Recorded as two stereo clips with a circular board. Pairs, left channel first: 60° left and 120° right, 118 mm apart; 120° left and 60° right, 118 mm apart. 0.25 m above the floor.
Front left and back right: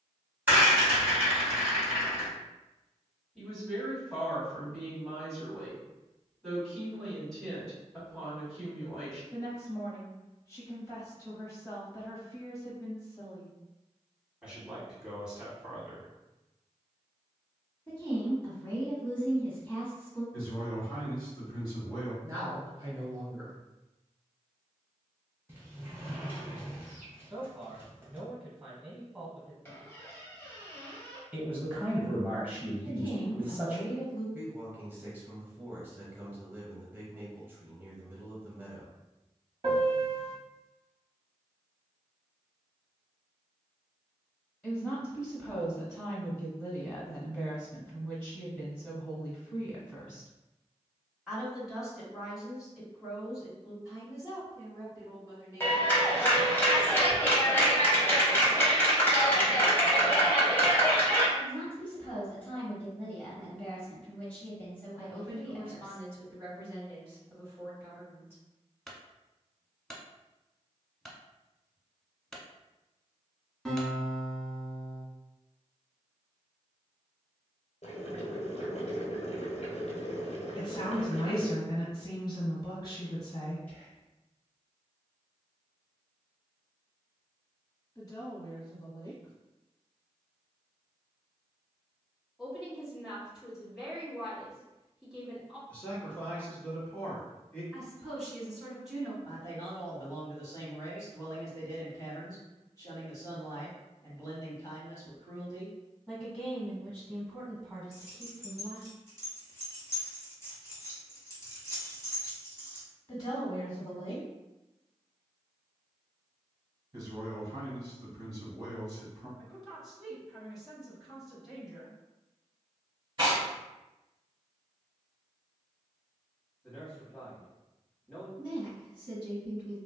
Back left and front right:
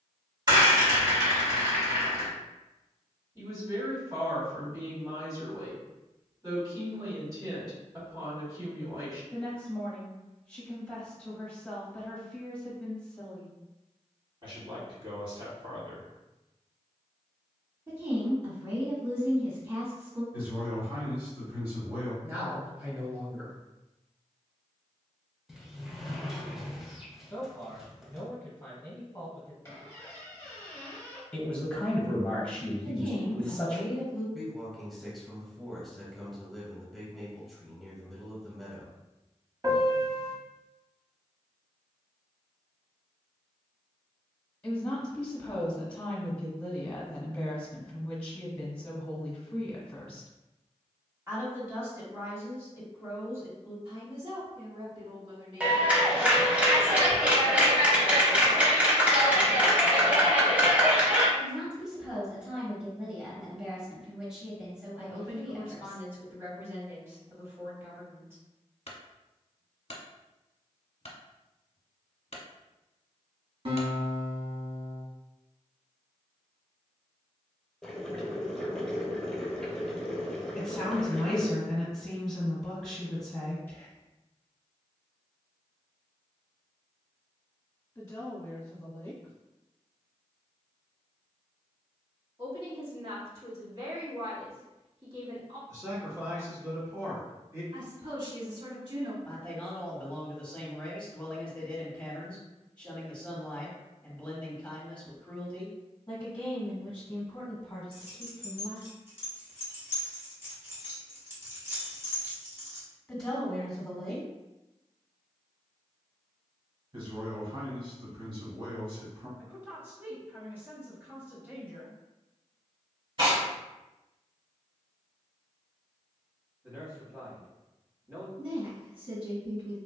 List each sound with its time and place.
0.5 s a rattle: 60° right, 1.8 m
3.4 s a woman speaking: 25° right, 2.0 m
9.3 s a woman speaking: 55° left, 1.1 m
14.4 s a man speaking: 40° right, 2.0 m
17.9 s a woman speaking: 10° right, 2.0 m
20.3 s a man speaking: 20° right, 1.8 m
22.2 s a man speaking: 105° right, 1.1 m
25.5 s a sliding door: 135° right, 1.0 m
27.3 s a man speaking: 165° left, 1.2 m
29.6 s a squeak: 100° left, 0.8 m
31.3 s a man speaking: 170° right, 1.2 m
32.8 s a woman speaking: 20° left, 1.3 m
34.3 s a man speaking: 155° right, 1.0 m
39.6 s a piano: 105° right, 0.6 m
44.6 s a woman speaking: 145° left, 1.1 m
51.3 s a woman speaking: 40° right, 1.5 m
53.9 s a woman speaking: 70° right, 1.6 m
55.6 s a clap: 5° left, 0.8 m
61.4 s a woman speaking: 5° left, 0.9 m
65.0 s a woman speaking: 100° right, 1.6 m
68.9 s a clunk: 145° left, 0.6 m
73.7 s a guitar: 25° right, 1.3 m
77.8 s boiling: 35° left, 1.1 m
80.5 s a woman speaking: 35° left, 1.7 m
83.7 s whispering: 100° left, 1.2 m
88.0 s a woman speaking: 75° left, 1.3 m
92.4 s a woman speaking: 40° right, 1.8 m
95.7 s a man speaking: 10° right, 1.3 m
97.7 s a woman speaking: 35° right, 1.9 m
99.2 s a man speaking: 50° left, 1.5 m
106.1 s a woman speaking: 165° left, 1.2 m
107.9 s keys jangling: straight ahead, 1.1 m
113.1 s a woman speaking: 40° left, 1.7 m
116.9 s a man speaking: 75° right, 1.4 m
119.4 s a woman speaking: 30° right, 1.0 m
123.2 s tearing paper: 85° right, 1.4 m
126.6 s a man speaking: 15° right, 1.2 m
128.4 s a woman speaking: 80° right, 1.9 m